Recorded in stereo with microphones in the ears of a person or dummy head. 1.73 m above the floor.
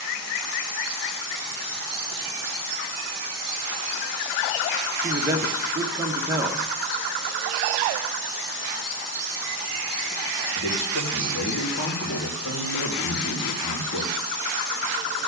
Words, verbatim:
In the desert, which one to tell? This person may be responsible for some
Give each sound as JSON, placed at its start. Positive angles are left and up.
{"t": 5.0, "sound": "a man speaking", "side_deg": -15, "distance_m": 1.5}
{"t": 10.6, "sound": "a man speaking", "side_deg": 50, "distance_m": 3.5}